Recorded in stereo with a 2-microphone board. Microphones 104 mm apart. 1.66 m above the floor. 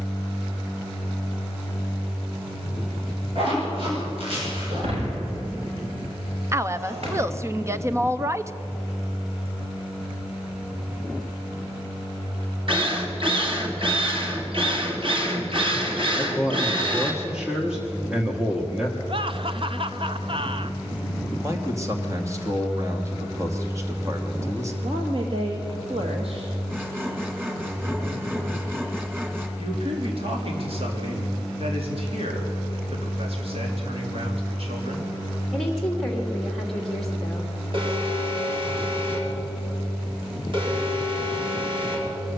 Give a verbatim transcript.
However, we'll soon get him all right. I bought him shares and the whole of Netflix. Mike would sometimes stroll around to the postage department to listen. Long may they flourish. You appear to be talking to somebody that isn't here, the professor said, turning around to the children. In eighteen thirty-three, a hundred years ago,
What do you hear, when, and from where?
3.4 s a zipper: 55° right (ahead or behind), 9 m
4.7 s breaking glass: 75° right (ahead or behind), 5 m
6.5 s a woman speaking: 25° right (ahead or behind), 0.8 m
12.7 s a drill: 55° right (ahead or behind), 2.5 m
16.1 s a man speaking: 10° right (ahead or behind), 1.5 m
19.1 s laughter: 55° right (ahead or behind), 0.9 m
21.4 s a man speaking: 30° right (ahead or behind), 2.5 m
24.8 s a woman speaking: 65° right (ahead or behind), 2 m
26.7 s sawing: 15° right (ahead or behind), 2.5 m
29.6 s a man speaking: 65° right (ahead or behind), 4 m
35.5 s a woman speaking: 5° left (ahead or behind), 2.5 m
37.7 s an alarm: 50° right (ahead or behind), 4 m